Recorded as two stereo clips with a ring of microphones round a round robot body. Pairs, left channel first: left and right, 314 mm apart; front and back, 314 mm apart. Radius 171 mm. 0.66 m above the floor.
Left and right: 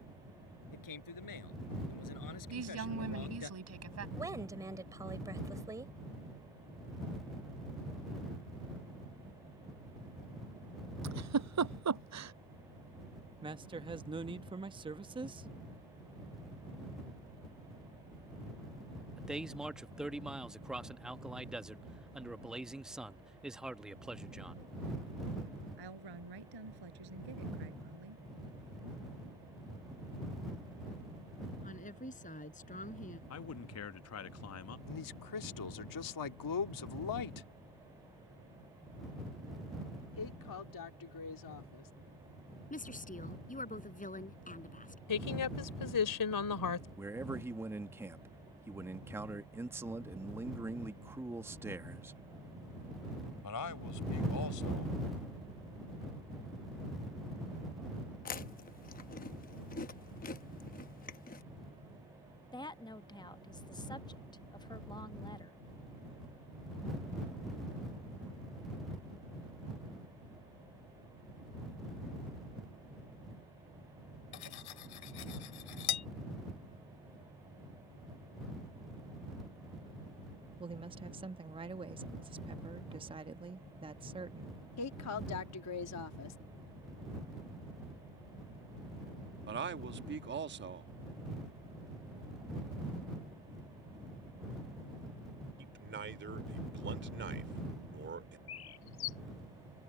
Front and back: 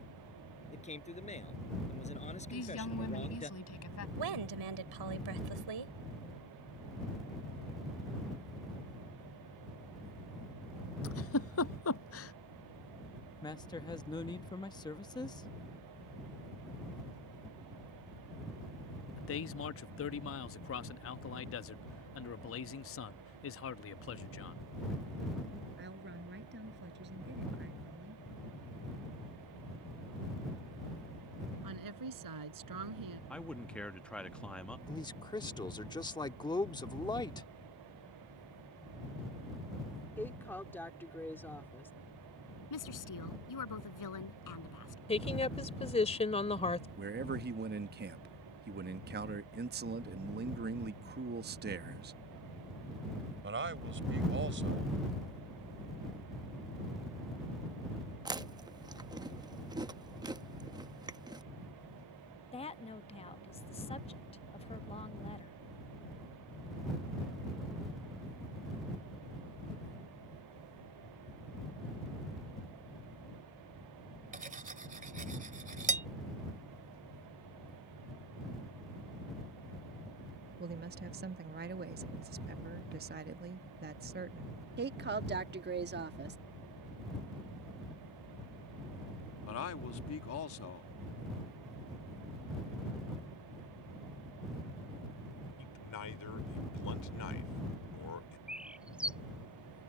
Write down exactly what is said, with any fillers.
It came through the mail. It was an honest These confession. These young women easily take offense. When? Demanded Polly breathlessly. Master has no need for my services? A day's march of thirty miles across an alkali desert under a blazing sun is hardly a pleasure, John. I'll run right down to Fletcher's and get it, Polly. On every side, strong hands. I wouldn't care to try to climb up. And these crystals are just like globes of light. Kate called Doctor Gray's office. Mister Steele, you are both a villain and a bastard. Taking up his position on the hearth. Wherever he went in camp, he would encounter insolent and lingeringly cruel stares. But I will speak also. That, no doubt, is the subject of her long letter. Well, he must have something right away, said Missus Pepper, decidedly. That's certain. Kate called Doctor Gray's office. But I will speak also. Neither a blunt knife nor...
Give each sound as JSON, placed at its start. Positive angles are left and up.
{"t": 0.7, "sound": "a man speaking", "azimuth_deg": 70}
{"t": 2.5, "sound": "a woman speaking", "azimuth_deg": -50}
{"t": 4.2, "sound": "a woman speaking", "azimuth_deg": -170}
{"t": 11.0, "sound": "a giggle", "azimuth_deg": -55}
{"t": 13.4, "sound": "a man speaking", "azimuth_deg": -50}
{"t": 19.2, "sound": "a man speaking", "azimuth_deg": -5}
{"t": 25.8, "sound": "a woman speaking", "azimuth_deg": -120}
{"t": 31.6, "sound": "a woman speaking", "azimuth_deg": 160}
{"t": 33.3, "sound": "a man speaking", "azimuth_deg": 85}
{"t": 34.9, "sound": "a man speaking", "azimuth_deg": 75}
{"t": 40.2, "sound": "a woman speaking", "azimuth_deg": 85}
{"t": 42.7, "sound": "a woman speaking", "azimuth_deg": 25}
{"t": 45.1, "sound": "a woman speaking", "azimuth_deg": 70}
{"t": 47.0, "sound": "a man speaking", "azimuth_deg": -165}
{"t": 53.4, "sound": "a man speaking", "azimuth_deg": 130}
{"t": 58.2, "sound": "chewing", "azimuth_deg": 115}
{"t": 62.5, "sound": "a woman speaking", "azimuth_deg": 35}
{"t": 74.3, "sound": "cutlery clinking", "azimuth_deg": 115}
{"t": 80.6, "sound": "a woman speaking", "azimuth_deg": -150}
{"t": 84.8, "sound": "a woman speaking", "azimuth_deg": 125}
{"t": 89.5, "sound": "a man speaking", "azimuth_deg": -40}
{"t": 95.6, "sound": "a man speaking", "azimuth_deg": -35}
{"t": 98.5, "sound": "a bird", "azimuth_deg": 95}